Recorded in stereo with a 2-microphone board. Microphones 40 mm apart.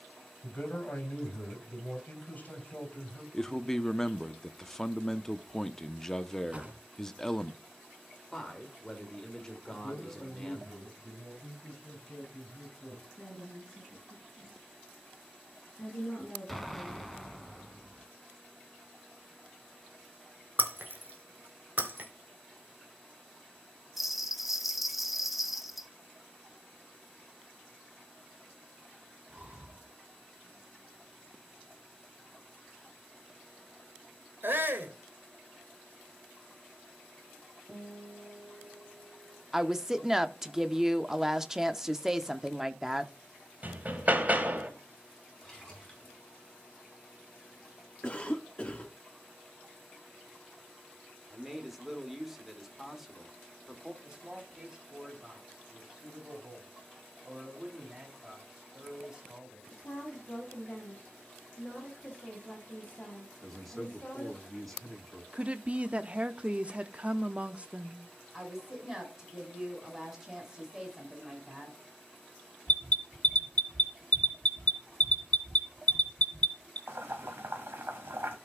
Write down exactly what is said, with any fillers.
The better I knew her, the more interest I felt in her. It will be remembered that the fundamental point in Javert, his element, Five, whether the image of God is a man. I do not know that. I was sitting up to give you a last chance to say something like that. I made as little use of it as possible. The small pasteboard box with suitable holes, or a wooden matchbox thoroughly scalded. The cloud is broken down. Not a crystal is left inside. As I said before, he is heading for it. Could it be that Heracles had come amongst them? I was sitting up to give you a last chance to say something like that.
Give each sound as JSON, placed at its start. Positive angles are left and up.
{"t": 0.4, "sound": "a man speaking", "side_deg": 45, "distance_m": 4.0}
{"t": 3.3, "sound": "a man speaking", "side_deg": 10, "distance_m": 0.6}
{"t": 6.5, "sound": "a drawer", "side_deg": -35, "distance_m": 1.3}
{"t": 8.3, "sound": "a man speaking", "side_deg": 15, "distance_m": 2.0}
{"t": 9.7, "sound": "a man speaking", "side_deg": 30, "distance_m": 7.5}
{"t": 13.2, "sound": "a woman speaking", "side_deg": 15, "distance_m": 8.5}
{"t": 16.5, "sound": "an explosion", "side_deg": 5, "distance_m": 1.2}
{"t": 20.6, "sound": "breaking glass", "side_deg": -55, "distance_m": 1.6}
{"t": 24.0, "sound": "a bell", "side_deg": -5, "distance_m": 0.7}
{"t": 29.3, "sound": "breathing", "side_deg": -40, "distance_m": 2.5}
{"t": 34.4, "sound": "a shout", "side_deg": -60, "distance_m": 1.8}
{"t": 37.7, "sound": "a guitar", "side_deg": -20, "distance_m": 3.0}
{"t": 39.5, "sound": "a woman speaking", "side_deg": -10, "distance_m": 0.8}
{"t": 43.6, "sound": "hammering", "side_deg": -40, "distance_m": 2.0}
{"t": 45.4, "sound": "a splash", "side_deg": 15, "distance_m": 5.5}
{"t": 48.0, "sound": "a cough", "side_deg": 30, "distance_m": 1.2}
{"t": 51.3, "sound": "a man speaking", "side_deg": -5, "distance_m": 1.8}
{"t": 54.0, "sound": "a man speaking", "side_deg": -15, "distance_m": 5.0}
{"t": 59.7, "sound": "a woman speaking", "side_deg": 25, "distance_m": 4.5}
{"t": 63.4, "sound": "a man speaking", "side_deg": 5, "distance_m": 3.0}
{"t": 65.3, "sound": "a woman speaking", "side_deg": -30, "distance_m": 0.6}
{"t": 68.3, "sound": "a woman speaking", "side_deg": -10, "distance_m": 6.5}
{"t": 72.7, "sound": "an alarm", "side_deg": 35, "distance_m": 2.0}
{"t": 76.9, "sound": "boiling", "side_deg": -80, "distance_m": 2.0}